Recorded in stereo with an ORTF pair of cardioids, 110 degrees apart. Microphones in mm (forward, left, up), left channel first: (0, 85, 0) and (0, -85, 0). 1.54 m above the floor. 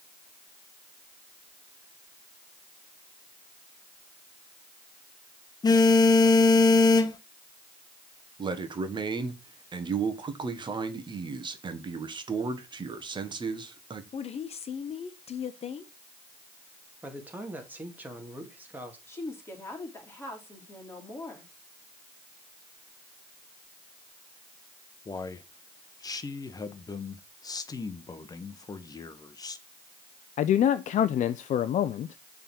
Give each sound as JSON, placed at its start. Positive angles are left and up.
{"t": 5.6, "sound": "a phone buzzing", "azimuth_deg": 25, "distance_m": 1.1}
{"t": 8.4, "sound": "a man speaking", "azimuth_deg": -30, "distance_m": 1.4}
{"t": 14.1, "sound": "a woman speaking", "azimuth_deg": 40, "distance_m": 1.4}
{"t": 17.0, "sound": "a man speaking", "azimuth_deg": -10, "distance_m": 2.0}
{"t": 19.1, "sound": "a woman speaking", "azimuth_deg": 15, "distance_m": 3.5}
{"t": 25.1, "sound": "a man speaking", "azimuth_deg": 20, "distance_m": 1.2}
{"t": 30.4, "sound": "a man speaking", "azimuth_deg": 50, "distance_m": 0.5}